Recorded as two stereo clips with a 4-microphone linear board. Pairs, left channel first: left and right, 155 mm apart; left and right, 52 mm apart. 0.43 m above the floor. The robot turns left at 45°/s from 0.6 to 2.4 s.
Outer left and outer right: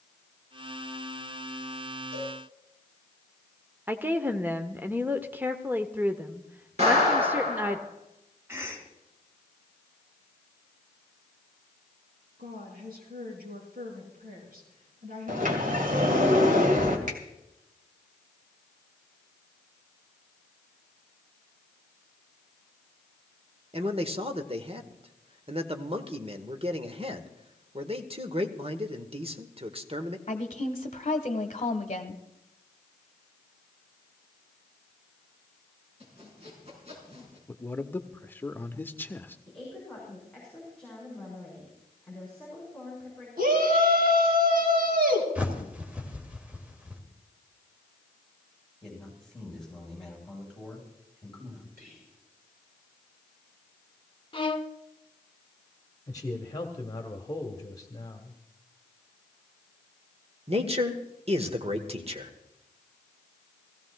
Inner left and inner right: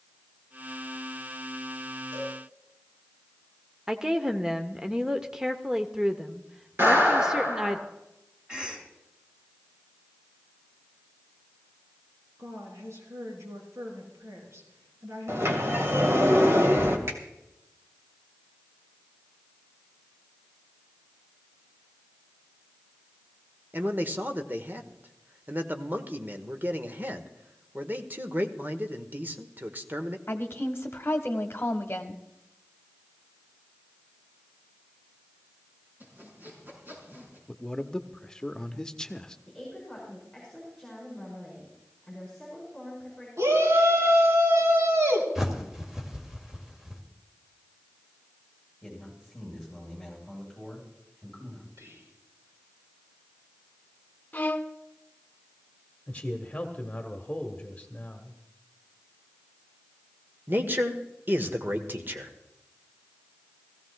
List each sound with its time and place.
2.1 s a cowbell: 55° right (ahead or behind), 8.5 m; by 2.4 s 45° right (ahead or behind), 8.5 m
3.9 s a woman speaking: 10° right (ahead or behind), 1.0 m
6.8 s a clap: 45° right (ahead or behind), 7 m
8.5 s a cough: 15° right (ahead or behind), 4 m
12.4 s a woman speaking: 75° right (ahead or behind), 5.5 m
15.3 s a sliding door: 60° right (ahead or behind), 2 m
17.1 s a finger snap: 60° right (ahead or behind), 3 m
23.7 s a man speaking: 40° right (ahead or behind), 1.1 m
30.3 s a woman speaking: 45° left (ahead or behind), 1.0 m
36.0 s sawing: 40° right (ahead or behind), 5.5 m
37.5 s a man speaking: 15° left (ahead or behind), 0.8 m
39.5 s a woman speaking: 5° left (ahead or behind), 5 m
43.4 s a shout: 75° right (ahead or behind), 3.5 m
45.4 s a bird: 10° right (ahead or behind), 2 m
48.8 s a man speaking: 5° left (ahead or behind), 9 m
51.8 s whispering: 75° right (ahead or behind), 5.5 m
54.3 s a violin: 35° left (ahead or behind), 0.7 m
56.1 s a man speaking: 20° left (ahead or behind), 1.4 m
60.5 s a man speaking: 40° right (ahead or behind), 1.4 m